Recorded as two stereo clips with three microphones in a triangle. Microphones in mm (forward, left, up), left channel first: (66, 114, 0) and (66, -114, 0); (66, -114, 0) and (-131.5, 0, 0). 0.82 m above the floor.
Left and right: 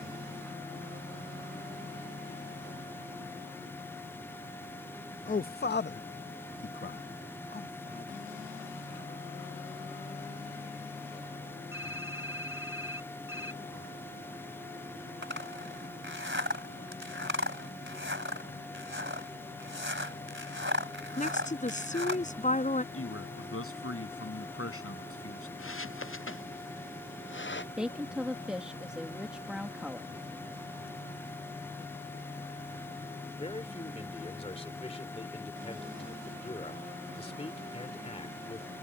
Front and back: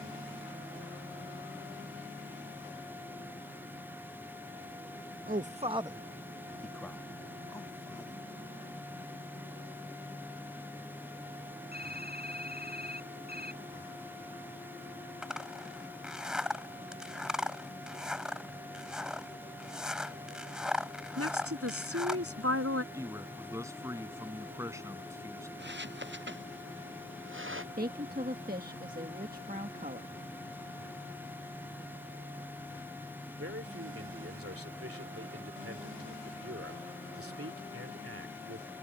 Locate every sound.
5.3 s a man speaking: 125° left; by 8.2 s 40° left
11.7 s typing on a keyboard: 105° left
15.2 s a zipper: 125° right
21.2 s a woman speaking: 145° left
22.9 s a man speaking: 75° left
25.6 s footsteps: 110° left; by 27.7 s 125° left
27.8 s a woman speaking: 175° right
33.4 s a man speaking: 150° left